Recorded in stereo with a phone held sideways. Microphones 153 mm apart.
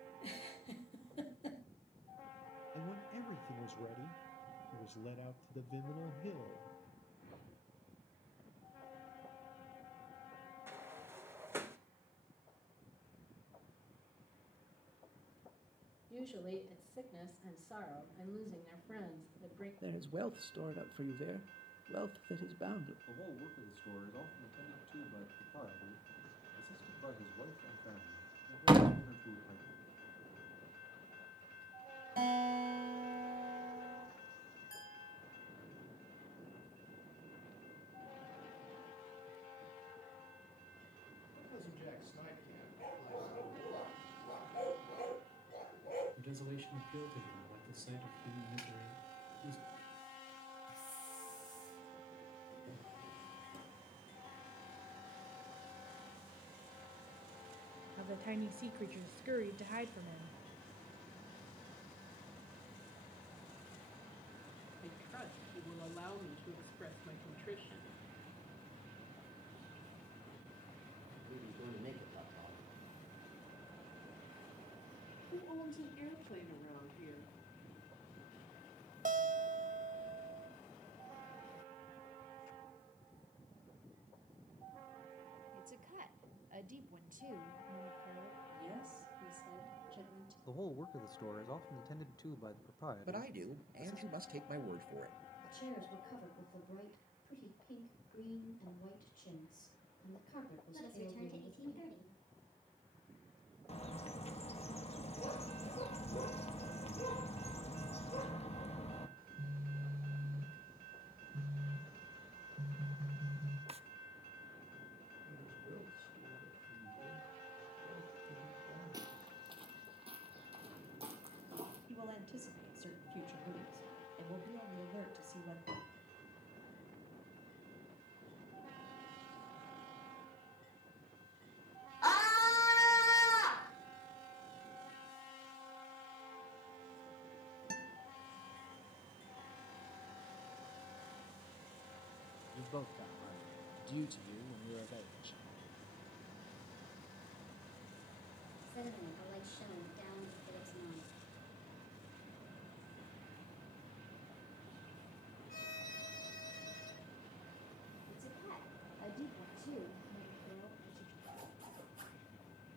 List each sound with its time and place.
0.2 s a giggle: 40° left (ahead or behind), 2 m
2.7 s a man speaking: 45° left (ahead or behind), 0.5 m
7.2 s a whoosh: 90° left, 9.5 m
10.7 s a sliding door: 15° right (ahead or behind), 1.0 m
16.1 s a woman speaking: centre (ahead or behind), 3 m
19.8 s a man speaking: 35° right (ahead or behind), 0.9 m
23.1 s a man speaking: 40° left (ahead or behind), 2.5 m
28.7 s a door slam: 30° right (ahead or behind), 1.3 m
32.2 s a guitar: 75° right (ahead or behind), 6 m
34.7 s a clink: 85° right, 6 m
41.3 s a man speaking: 75° left (ahead or behind), 6 m
42.8 s a dog barking: 80° left, 4 m
46.2 s a man speaking: 75° right (ahead or behind), 3 m
48.6 s a snare drum: 80° left, 2.5 m
50.7 s a hiss: 25° left (ahead or behind), 2.5 m
52.7 s a drawer: 70° right (ahead or behind), 5.5 m
58.0 s a woman speaking: 75° right (ahead or behind), 1.1 m
64.8 s a woman speaking: 10° left (ahead or behind), 2.5 m
71.0 s a man speaking: 60° right (ahead or behind), 4 m
75.3 s a woman speaking: 60° left (ahead or behind), 3 m
79.0 s a guitar: 55° right (ahead or behind), 1.1 m
85.5 s a woman speaking: 60° right (ahead or behind), 1.2 m
88.5 s a woman speaking: 35° right (ahead or behind), 3 m
90.5 s a man speaking: 25° left (ahead or behind), 0.6 m
93.1 s a man speaking: 75° right (ahead or behind), 1.0 m
95.4 s a woman speaking: 65° left (ahead or behind), 6 m
100.7 s a woman speaking: 60° left (ahead or behind), 3.5 m
103.7 s a bird: 45° left (ahead or behind), 1.3 m
109.2 s a phone buzzing: 75° right (ahead or behind), 2.5 m
113.7 s a drawer: 40° right (ahead or behind), 0.7 m
115.2 s a man speaking: 80° right, 6 m
118.9 s footsteps: 25° right (ahead or behind), 1.2 m; by 121.8 s 40° right (ahead or behind), 3.5 m
121.9 s a man speaking: 40° right (ahead or behind), 2 m
125.7 s a piano: 80° right, 10 m
132.0 s a scream: 20° left (ahead or behind), 3.5 m
137.7 s a guitar: 85° right, 0.8 m
142.5 s a man speaking: 30° left (ahead or behind), 0.5 m
148.7 s a woman speaking: 80° left, 4 m
155.5 s a violin: 75° left (ahead or behind), 10 m
158.1 s a woman speaking: 60° left (ahead or behind), 2.5 m
161.2 s a zipper: 65° right (ahead or behind), 6 m